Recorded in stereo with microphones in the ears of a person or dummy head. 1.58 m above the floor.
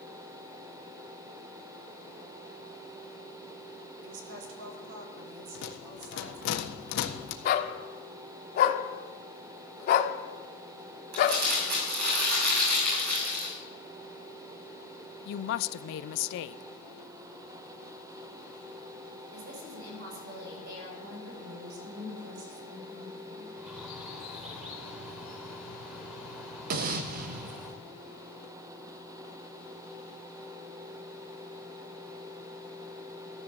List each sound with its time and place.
4.0 s a woman speaking: 80° right, 3.5 m; by 6.5 s 85° right, 5.5 m
5.5 s a rattle: 65° left (ahead or behind), 1.6 m
7.5 s a dog barking: 50° left (ahead or behind), 1.6 m
11.1 s crumpling: 50° right (ahead or behind), 6.5 m
15.2 s a woman speaking: 65° left (ahead or behind), 0.7 m
19.3 s a woman speaking: 55° right (ahead or behind), 5.5 m
21.0 s a woman speaking: 80° right, 5 m
23.6 s a bird: 5° right (ahead or behind), 4 m
26.7 s an explosion: 40° right (ahead or behind), 0.6 m